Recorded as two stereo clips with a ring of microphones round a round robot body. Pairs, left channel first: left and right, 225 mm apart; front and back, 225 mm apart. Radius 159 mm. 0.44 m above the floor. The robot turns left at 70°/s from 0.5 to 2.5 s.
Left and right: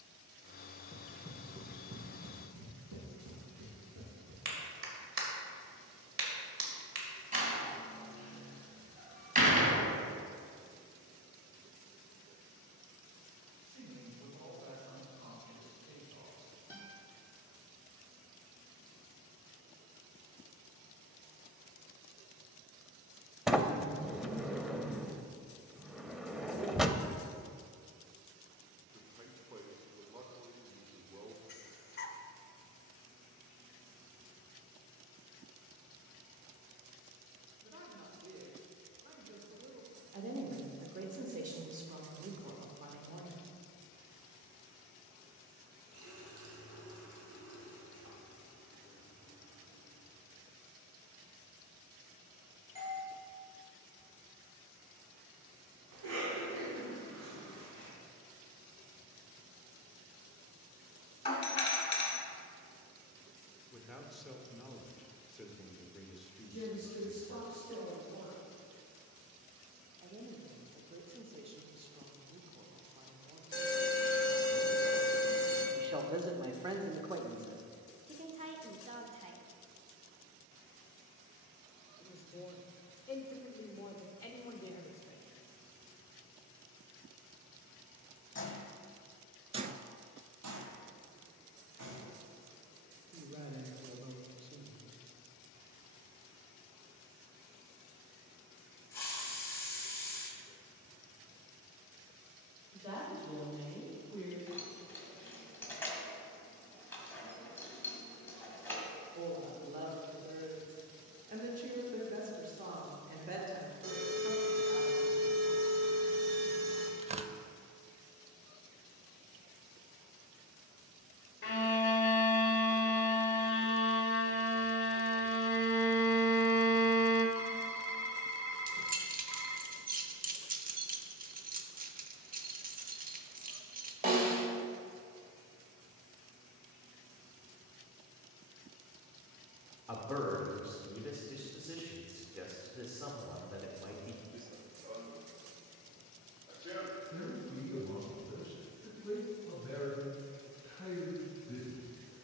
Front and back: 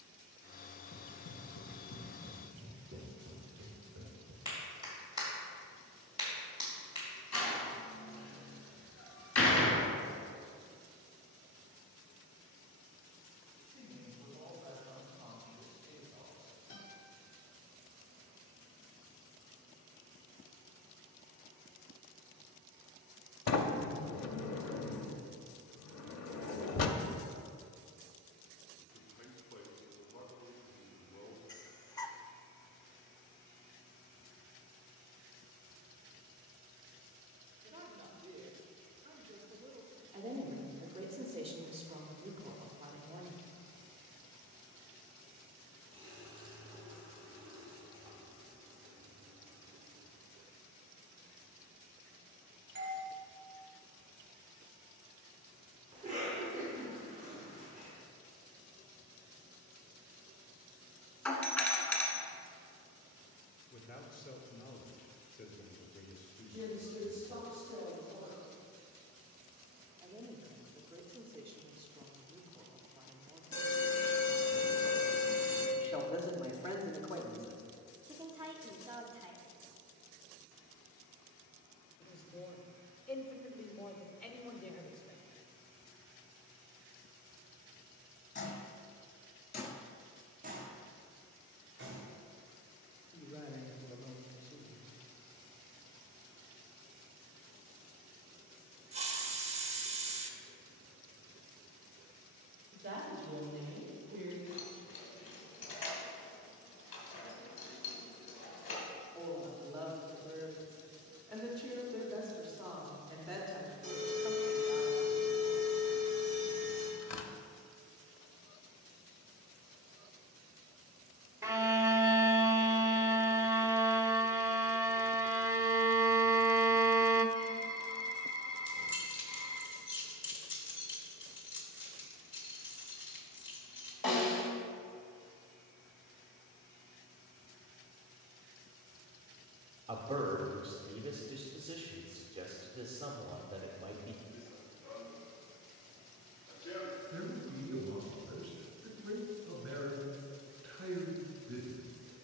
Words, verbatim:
At any rate, a great sensation was sprung from Rico on Friday morning. Without self-knowledge, says one of the greatest students. Jimson, stop spelling pork. At any rate, a great sensation was sprung from Rico on Friday morning. I shall visit my friends and acquaintances. Sitting tight and dog tight. It was more, infinitely more than anyone there had expected. He ran into American soldiers. That is your name? Really? Oh, how lovely the birds, and the cheer of their vesper song and bedtime stories comforted my eyes. A bird whose sweetest disposition suggested to someone that it might be. There will be, among others, the great American tired bittern.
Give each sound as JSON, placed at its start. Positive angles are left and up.
{"t": 0.9, "sound": "running footsteps", "azimuth_deg": 35, "distance_m": 3.0}
{"t": 4.5, "sound": "a clap", "azimuth_deg": -70, "distance_m": 1.8}
{"t": 7.3, "sound": "a door slam", "azimuth_deg": -35, "distance_m": 2.5}
{"t": 13.6, "sound": "a man speaking", "azimuth_deg": -105, "distance_m": 2.0}
{"t": 16.7, "sound": "a guitar", "azimuth_deg": -10, "distance_m": 2.5}
{"t": 23.5, "sound": "a sliding door", "azimuth_deg": 0, "distance_m": 0.7}
{"t": 28.8, "sound": "a man speaking", "azimuth_deg": -25, "distance_m": 1.2}
{"t": 31.5, "sound": "breathing", "azimuth_deg": 70, "distance_m": 0.6}
{"t": 37.6, "sound": "a woman speaking", "azimuth_deg": -125, "distance_m": 0.9}
{"t": 40.1, "sound": "a woman speaking", "azimuth_deg": -125, "distance_m": 0.9}
{"t": 45.9, "sound": "a running tap", "azimuth_deg": -80, "distance_m": 1.9}
{"t": 52.8, "sound": "a doorbell", "azimuth_deg": -165, "distance_m": 2.0}
{"t": 55.9, "sound": "a cough", "azimuth_deg": -100, "distance_m": 3.0}
{"t": 61.2, "sound": "a doorbell", "azimuth_deg": 65, "distance_m": 1.6}
{"t": 63.7, "sound": "a man speaking", "azimuth_deg": 0, "distance_m": 1.1}
{"t": 66.5, "sound": "a woman speaking", "azimuth_deg": -105, "distance_m": 2.5}
{"t": 70.0, "sound": "a woman speaking", "azimuth_deg": -110, "distance_m": 0.7}
{"t": 73.5, "sound": "an alarm", "azimuth_deg": 30, "distance_m": 1.7}
{"t": 75.8, "sound": "a man speaking", "azimuth_deg": -40, "distance_m": 0.8}
{"t": 78.1, "sound": "a woman speaking", "azimuth_deg": -110, "distance_m": 0.7}
{"t": 82.0, "sound": "a man speaking", "azimuth_deg": 25, "distance_m": 1.1}
{"t": 88.3, "sound": "footsteps", "azimuth_deg": 35, "distance_m": 1.4}
{"t": 93.1, "sound": "a man speaking", "azimuth_deg": -50, "distance_m": 1.1}
{"t": 98.9, "sound": "a hiss", "azimuth_deg": 160, "distance_m": 0.8}
{"t": 102.7, "sound": "a woman speaking", "azimuth_deg": -160, "distance_m": 1.3}
{"t": 104.5, "sound": "keys jangling", "azimuth_deg": 10, "distance_m": 2.0}
{"t": 109.2, "sound": "a woman speaking", "azimuth_deg": -90, "distance_m": 1.1}
{"t": 113.8, "sound": "an alarm", "azimuth_deg": -115, "distance_m": 1.7}
{"t": 117.0, "sound": "tearing paper", "azimuth_deg": -20, "distance_m": 0.5}
{"t": 121.4, "sound": "a violin", "azimuth_deg": 105, "distance_m": 0.8}
{"t": 127.3, "sound": "typing on a keyboard", "azimuth_deg": -70, "distance_m": 0.8}
{"t": 128.7, "sound": "keys jangling", "azimuth_deg": -40, "distance_m": 0.8}
{"t": 134.0, "sound": "a snare drum", "azimuth_deg": -40, "distance_m": 1.6}
{"t": 139.9, "sound": "a man speaking", "azimuth_deg": -165, "distance_m": 0.8}
{"t": 144.3, "sound": "running footsteps", "azimuth_deg": -40, "distance_m": 0.8}
{"t": 147.1, "sound": "a man speaking", "azimuth_deg": -170, "distance_m": 2.5}